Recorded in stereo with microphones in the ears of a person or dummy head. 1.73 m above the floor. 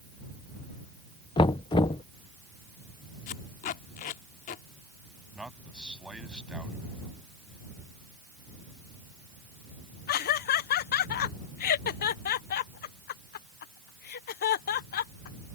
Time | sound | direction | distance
1.4 | knocking | 25° left (ahead or behind) | ?
3.3 | tape being pulled | 35° left (ahead or behind) | ?
5.3 | a man speaking | 5° right (ahead or behind) | ?
10.1 | laughter | 55° left (ahead or behind) | ?